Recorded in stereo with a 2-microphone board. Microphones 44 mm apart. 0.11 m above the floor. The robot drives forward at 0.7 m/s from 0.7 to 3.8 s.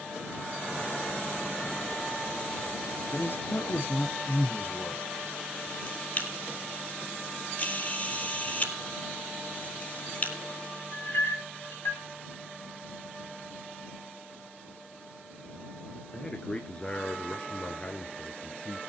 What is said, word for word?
But that was not Eva's work. I had a great desire to rescue my hiding place and see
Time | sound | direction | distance
3.1 | a man speaking | 55° left (ahead or behind) | 1.9 m
5.9 | a camera shutter | 35° left (ahead or behind) | 3.5 m
10.9 | a clink | 60° left (ahead or behind) | 4 m
16.1 | a man speaking | 20° left (ahead or behind) | 1.4 m